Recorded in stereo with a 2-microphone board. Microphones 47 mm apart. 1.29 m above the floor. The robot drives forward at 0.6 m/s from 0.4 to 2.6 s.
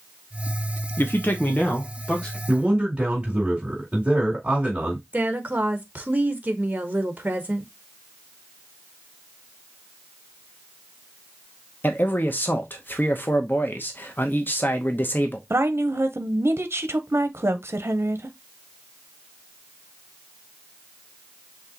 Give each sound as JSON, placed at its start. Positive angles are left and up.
{"t": 1.0, "sound": "a man speaking", "side_deg": 50, "distance_m": 0.6}
{"t": 2.5, "sound": "a man speaking", "side_deg": -20, "distance_m": 3.0}
{"t": 5.1, "sound": "a woman speaking", "side_deg": -35, "distance_m": 1.0}
{"t": 11.8, "sound": "a man speaking", "side_deg": 45, "distance_m": 0.8}
{"t": 15.5, "sound": "a woman speaking", "side_deg": -60, "distance_m": 0.7}